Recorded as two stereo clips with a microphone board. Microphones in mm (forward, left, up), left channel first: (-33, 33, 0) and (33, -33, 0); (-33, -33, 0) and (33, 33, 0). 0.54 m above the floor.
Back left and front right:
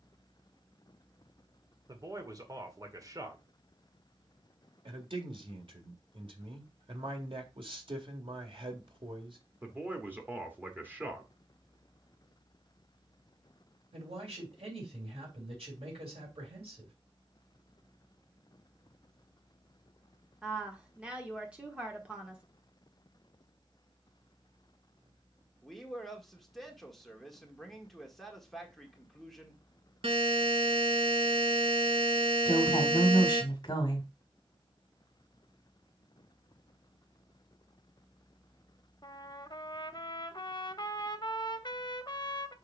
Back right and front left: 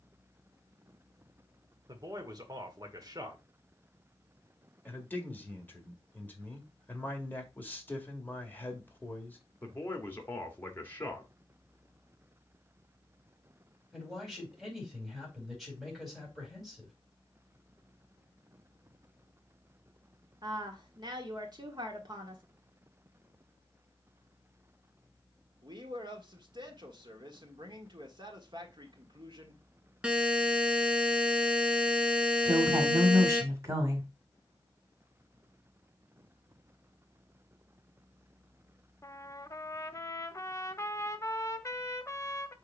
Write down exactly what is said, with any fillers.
The boy was off like a shot. And a dignity entered into me, and my neck was stiffened, my head poised. The boy was off like a shot. And why should anything happen that should make us apprehensive? Ah, now you are too hard upon us. We were of substantial service in bringing to a satisfactory conclusion. Job had no notion of going.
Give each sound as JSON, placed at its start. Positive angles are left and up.
{"t": 1.9, "sound": "a man speaking", "azimuth_deg": 0, "distance_m": 1.5}
{"t": 4.8, "sound": "a man speaking", "azimuth_deg": -65, "distance_m": 1.7}
{"t": 9.6, "sound": "a man speaking", "azimuth_deg": -95, "distance_m": 1.4}
{"t": 13.9, "sound": "a man speaking", "azimuth_deg": -45, "distance_m": 4.0}
{"t": 20.4, "sound": "a woman speaking", "azimuth_deg": 30, "distance_m": 1.4}
{"t": 25.6, "sound": "a man speaking", "azimuth_deg": 45, "distance_m": 1.5}
{"t": 30.0, "sound": "a buzzer", "azimuth_deg": -35, "distance_m": 1.1}
{"t": 32.5, "sound": "a woman speaking", "azimuth_deg": 95, "distance_m": 1.6}
{"t": 39.0, "sound": "a trumpet", "azimuth_deg": 170, "distance_m": 0.8}